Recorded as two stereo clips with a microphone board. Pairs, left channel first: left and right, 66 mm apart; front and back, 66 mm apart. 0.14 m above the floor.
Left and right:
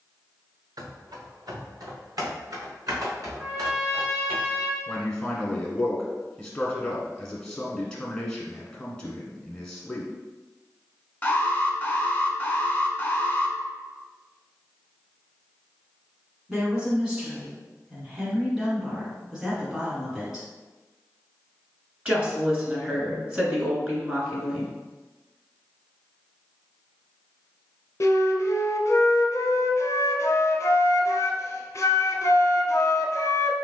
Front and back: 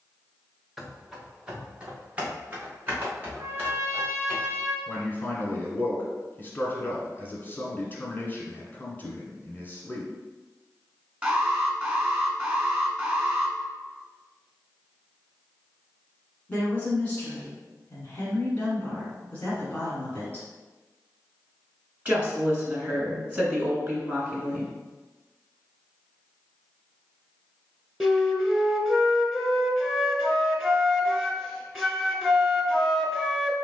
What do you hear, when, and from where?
0.8 s running footsteps: 90° right, 1.0 m; by 4.4 s 120° right, 3 m
3.4 s a trumpet: 150° right, 1.0 m
4.9 s a man speaking: 25° left, 1.3 m
11.2 s an alarm: 120° left, 0.8 m
16.5 s a woman speaking: 25° right, 1.5 m
22.1 s a woman speaking: 135° right, 1.7 m
28.0 s a flute: 95° left, 0.7 m